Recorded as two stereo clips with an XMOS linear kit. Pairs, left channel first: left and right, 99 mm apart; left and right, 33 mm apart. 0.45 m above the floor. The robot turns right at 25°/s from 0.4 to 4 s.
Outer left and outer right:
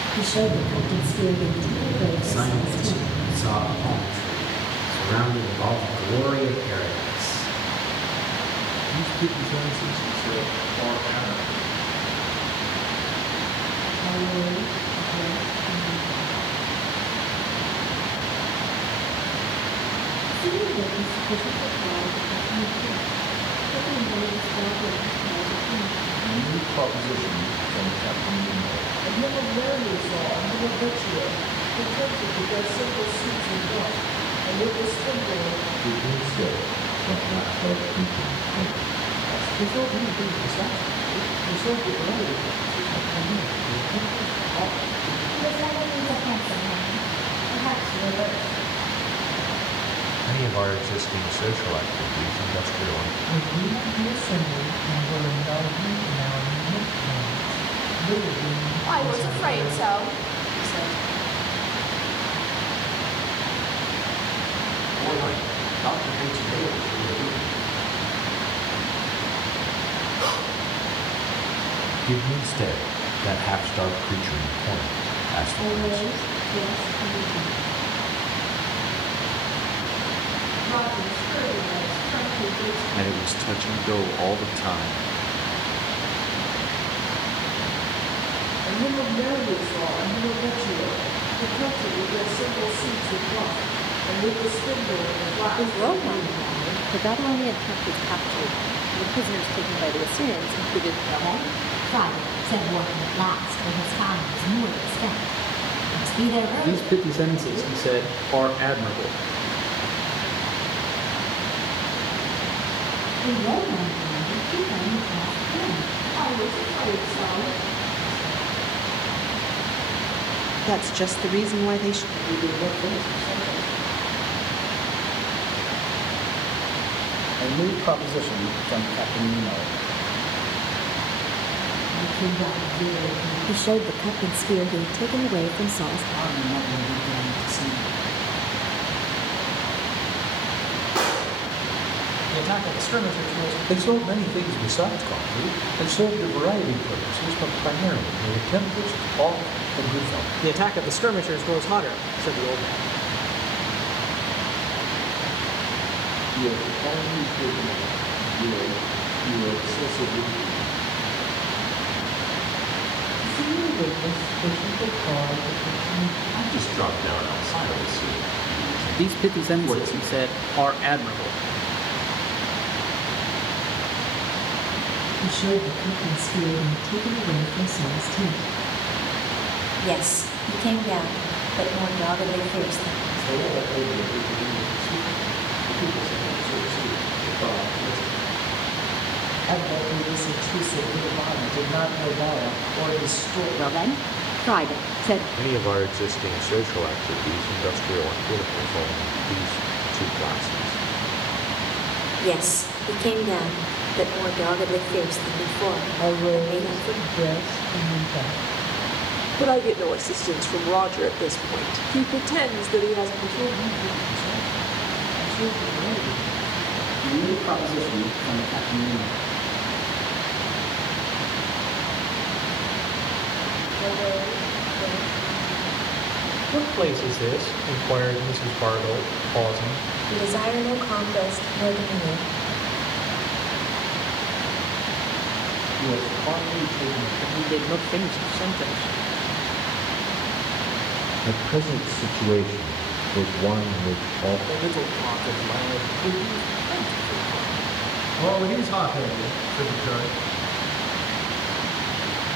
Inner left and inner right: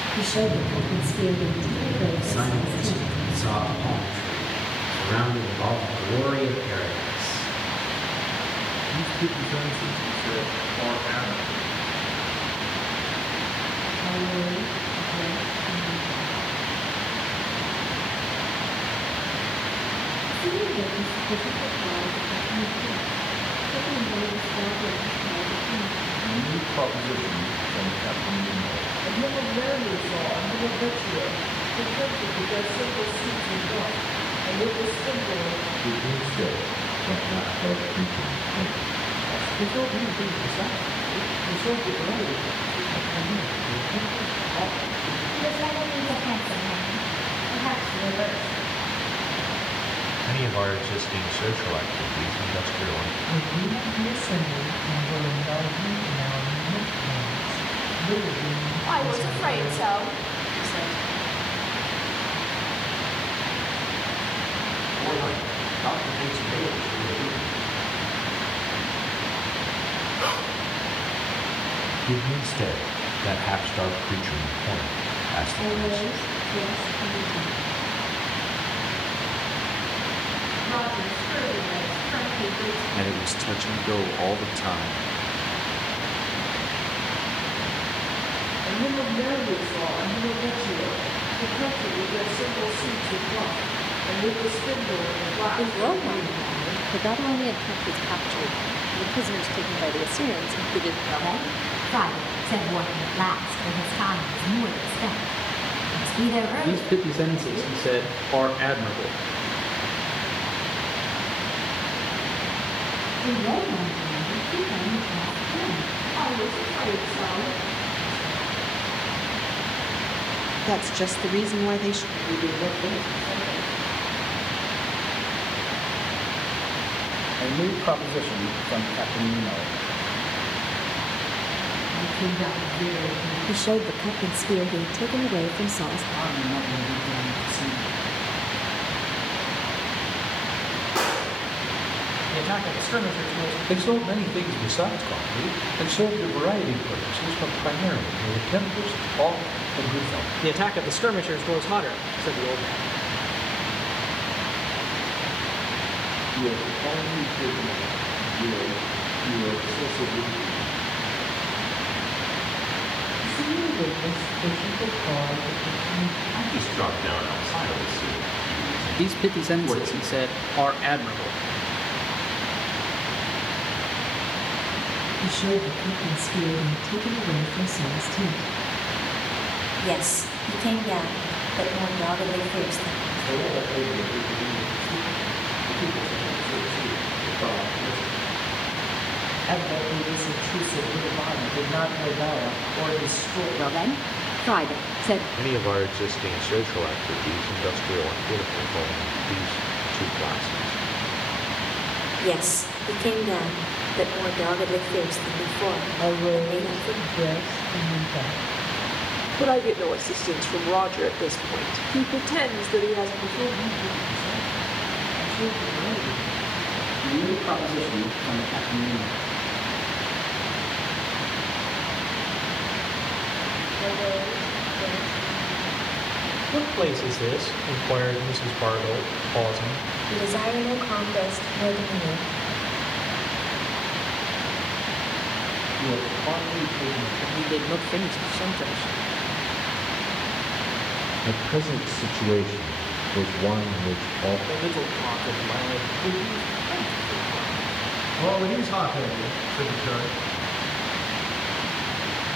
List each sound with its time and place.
0.2 s a woman speaking: 175° left, 8 m; by 3.1 s 115° right, 8 m
2.2 s a man speaking: 175° left, 6 m; by 7.5 s 140° right, 6 m
8.9 s a man speaking: 80° right, 5 m
14.0 s a woman speaking: 40° right (ahead or behind), 5.5 m
20.3 s a woman speaking: 75° right (ahead or behind), 8 m
26.2 s a man speaking: 50° right (ahead or behind), 2.5 m
29.0 s a woman speaking: 70° right (ahead or behind), 9.5 m
35.8 s a man speaking: 85° right, 6 m
39.6 s a man speaking: 60° right (ahead or behind), 8 m
45.3 s a woman speaking: 45° right (ahead or behind), 3 m
50.3 s a man speaking: 30° left (ahead or behind), 1.5 m
53.3 s a woman speaking: 10° left (ahead or behind), 2.5 m
58.9 s a woman speaking: centre (ahead or behind), 3 m
65.0 s a man speaking: 5° right (ahead or behind), 4 m
70.2 s breathing: 50° right (ahead or behind), 1.8 m
72.1 s a man speaking: 25° left (ahead or behind), 1.6 m
75.6 s a woman speaking: 5° right (ahead or behind), 6 m
80.7 s a woman speaking: 45° right (ahead or behind), 6 m
82.9 s a man speaking: 10° right (ahead or behind), 0.8 m
88.7 s a woman speaking: 25° right (ahead or behind), 7.5 m
95.6 s a woman speaking: 5° left (ahead or behind), 1.6 m
96.9 s a woman speaking: 15° left (ahead or behind), 0.8 m
101.1 s a woman speaking: 75° right (ahead or behind), 3 m
106.6 s a man speaking: 35° right (ahead or behind), 1.2 m
113.2 s a woman speaking: 5° right (ahead or behind), 2.5 m
116.1 s a woman speaking: 35° right (ahead or behind), 4.5 m
120.7 s a woman speaking: centre (ahead or behind), 0.9 m
122.1 s a woman speaking: 50° right (ahead or behind), 9.5 m
127.4 s a man speaking: 55° right (ahead or behind), 1.6 m
131.9 s a woman speaking: 70° right (ahead or behind), 5.5 m
133.5 s a woman speaking: 20° right (ahead or behind), 0.8 m
136.1 s a man speaking: 35° right (ahead or behind), 3 m
140.9 s a gunshot: 10° right (ahead or behind), 7 m
142.3 s a man speaking: 45° right (ahead or behind), 3 m
143.7 s a man speaking: 30° right (ahead or behind), 1.8 m
150.4 s a man speaking: 30° right (ahead or behind), 1.1 m
156.3 s a man speaking: 55° right (ahead or behind), 7.5 m
163.2 s a woman speaking: 15° right (ahead or behind), 3 m
166.3 s a man speaking: 45° right (ahead or behind), 4 m
169.0 s a man speaking: 20° right (ahead or behind), 0.8 m
175.2 s a woman speaking: 5° right (ahead or behind), 4 m
179.8 s a woman speaking: 5° right (ahead or behind), 2.5 m
183.1 s a man speaking: 70° right (ahead or behind), 6.5 m
189.5 s a woman speaking: 60° right (ahead or behind), 3 m
193.6 s a woman speaking: 10° left (ahead or behind), 0.8 m
195.4 s a man speaking: 30° left (ahead or behind), 0.8 m
202.2 s a woman speaking: 5° left (ahead or behind), 1.9 m
206.0 s a woman speaking: 15° left (ahead or behind), 1.2 m
209.4 s a woman speaking: 30° left (ahead or behind), 0.8 m
213.2 s a man speaking: 60° right (ahead or behind), 5.5 m
217.0 s a man speaking: 40° right (ahead or behind), 3.5 m
223.8 s a woman speaking: 20° left (ahead or behind), 1.7 m
226.5 s a man speaking: 15° right (ahead or behind), 1.8 m
230.1 s a woman speaking: 5° right (ahead or behind), 2 m
235.8 s a man speaking: 30° right (ahead or behind), 2 m
237.2 s a woman speaking: 10° right (ahead or behind), 0.9 m
241.2 s a man speaking: 20° right (ahead or behind), 1.2 m
244.5 s a man speaking: 40° right (ahead or behind), 1.8 m
248.2 s a man speaking: 20° left (ahead or behind), 3 m